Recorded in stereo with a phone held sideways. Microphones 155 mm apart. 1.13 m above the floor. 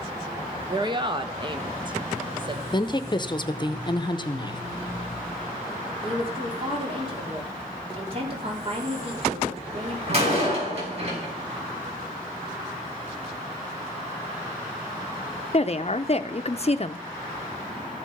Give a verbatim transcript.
Very odd, ain't it? Then take pistols with thee and a hunting knife. We withdrew farther into the wood, intent upon finding a beacon to bring him home. There they are. There, you can see them.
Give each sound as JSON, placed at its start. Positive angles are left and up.
{"t": 0.7, "sound": "a woman speaking", "side_deg": -30, "distance_m": 1.1}
{"t": 2.7, "sound": "a woman speaking", "side_deg": 30, "distance_m": 0.8}
{"t": 6.0, "sound": "a woman speaking", "side_deg": -40, "distance_m": 3.0}
{"t": 10.1, "sound": "a door slam", "side_deg": -45, "distance_m": 5.0}
{"t": 15.5, "sound": "a woman speaking", "side_deg": 40, "distance_m": 0.6}